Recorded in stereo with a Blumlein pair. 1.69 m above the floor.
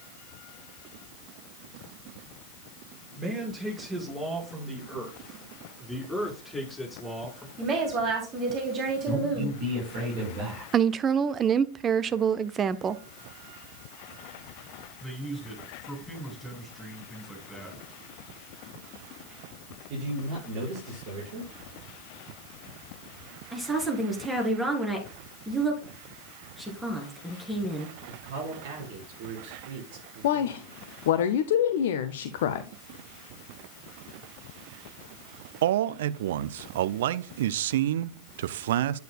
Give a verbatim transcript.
Man takes his law from the earth. The earth takes its law from... You may as well ask me to take a journey to the moon. Don't you be afraid of that. An eternal and imperishable example. They used it for painless dentistry and things like that. Did you not notice the surgeon? I saw something was terribly wrong when I... You look... She paused and came in. Hollow agates were excrete. Why, what are you doing here? She cried. All at once, a light is seen to flash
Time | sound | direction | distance
3.1 | a man speaking | 20° right | 5.5 m
7.6 | a woman speaking | 30° right | 3 m
9.1 | a man speaking | 45° right | 5 m
10.7 | a woman speaking | 25° right | 0.6 m
15.0 | a man speaking | 5° left | 6 m
19.9 | a man speaking | 40° right | 5.5 m
23.5 | a woman speaking | 5° right | 3 m
28.1 | a man speaking | 50° right | 4 m
30.2 | a woman speaking | 55° left | 0.6 m
35.6 | a man speaking | 55° right | 0.5 m